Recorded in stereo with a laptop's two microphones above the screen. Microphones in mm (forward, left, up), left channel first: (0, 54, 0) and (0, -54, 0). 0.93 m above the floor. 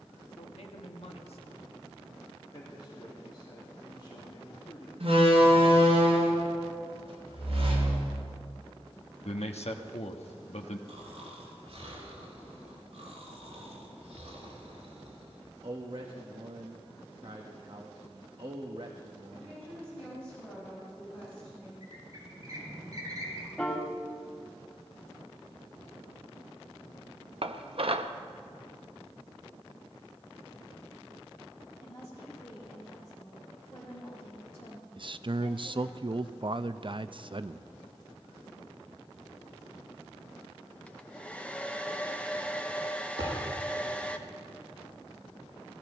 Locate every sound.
0.4 s a man speaking: 65° left (ahead or behind), 1.6 m
2.5 s a man speaking: 45° left (ahead or behind), 2.5 m
5.0 s a door slam: 65° right (ahead or behind), 2.5 m
9.2 s a man speaking: 75° left (ahead or behind), 1.2 m
10.9 s snoring: 70° right (ahead or behind), 2.5 m
15.6 s a man speaking: 55° right (ahead or behind), 0.9 m
19.3 s a woman speaking: 10° left (ahead or behind), 7.5 m
21.8 s a squeak: 35° right (ahead or behind), 3 m
23.6 s a piano: 15° left (ahead or behind), 1.9 m
27.4 s dishes clattering: 60° right (ahead or behind), 0.5 m
31.8 s a woman speaking: 40° left (ahead or behind), 4 m
35.0 s a man speaking: 50° right (ahead or behind), 0.5 m
40.9 s a hair dryer: 10° left (ahead or behind), 0.8 m
43.2 s a thud: 60° right (ahead or behind), 7.5 m